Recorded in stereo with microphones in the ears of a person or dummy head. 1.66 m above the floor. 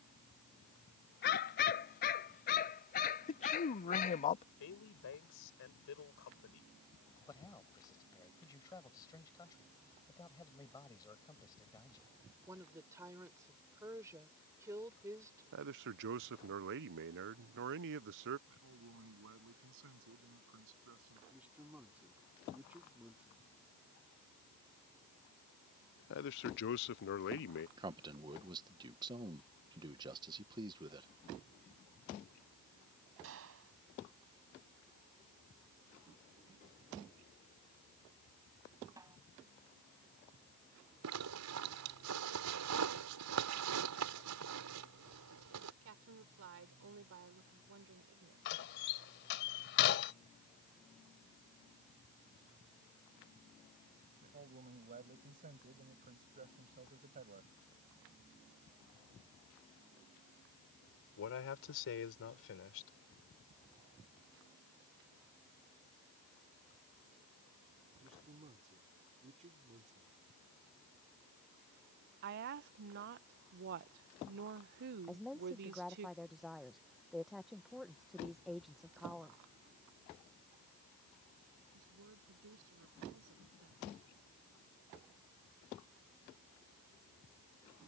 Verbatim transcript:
Did you ring him up? Bailey Banks and Fiddle Company. But how, persisted Perry, could you travel to strange country without heavenly bodies or a compass to guide you? One of the tyrants of Persia killed his... Neither Sir Joseph nor Lady Maynard, nor any of the serp... Although he gladly consented, and the prince dressed up Mister Munson, Richard Munson. Neither Sir Joseph nor Lady May. Crumpton Wood was the Duke's own, to do just as he pleased with it. Catherine replied only by a look of wondering ignorance. The old woman gladly consented, and the prince dressed himself as a peddler. What I have to say is not finished. Mister Munson, Richard Munson. I ask not what, nor who. As men seek to gratify their desires, they attach importance to these agents of power. His word produced a repulsive effect.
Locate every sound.
1.2 s a dog barking: 50° left (ahead or behind); by 4.3 s 40° left (ahead or behind)
3.3 s a man speaking: 35° left (ahead or behind)
4.6 s a woman speaking: 70° left (ahead or behind)
7.3 s a man speaking: 15° left (ahead or behind)
12.5 s a woman speaking: 20° right (ahead or behind)
15.5 s a man speaking: 50° right (ahead or behind)
18.5 s a man speaking: 80° right
21.3 s a man speaking: centre (ahead or behind)
26.1 s a man speaking: 60° left (ahead or behind)
27.8 s a man speaking: 25° right (ahead or behind)
33.2 s a gunshot: 80° right
39.0 s a snare drum: 10° right (ahead or behind)
41.0 s a zipper: 80° right
45.8 s a woman speaking: 75° right (ahead or behind)
48.5 s a door slam: 60° left (ahead or behind)
54.2 s a man speaking: 30° right (ahead or behind)
61.2 s a man speaking: 70° left (ahead or behind)
68.0 s a man speaking: 25° right (ahead or behind)
72.2 s a woman speaking: 40° right (ahead or behind)
75.1 s a woman speaking: 5° left (ahead or behind)
81.7 s a woman speaking: 75° right (ahead or behind)